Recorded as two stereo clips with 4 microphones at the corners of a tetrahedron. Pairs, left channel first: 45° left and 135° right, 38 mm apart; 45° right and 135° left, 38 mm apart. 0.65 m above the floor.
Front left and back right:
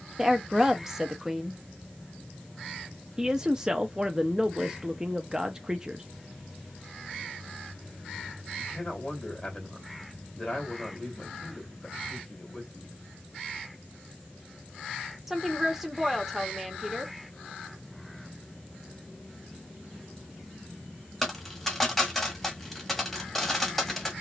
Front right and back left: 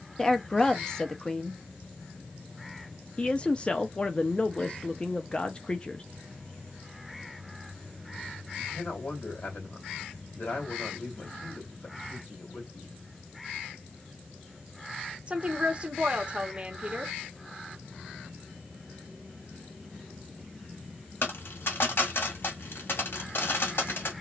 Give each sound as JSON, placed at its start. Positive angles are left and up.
{"t": 0.2, "sound": "a woman speaking", "azimuth_deg": -80, "distance_m": 0.6}
{"t": 3.2, "sound": "a man speaking", "azimuth_deg": -75, "distance_m": 0.5}
{"t": 8.6, "sound": "a man speaking", "azimuth_deg": -30, "distance_m": 2.5}
{"t": 15.3, "sound": "a woman speaking", "azimuth_deg": 155, "distance_m": 1.0}
{"t": 21.2, "sound": "a dropped coin", "azimuth_deg": -40, "distance_m": 1.4}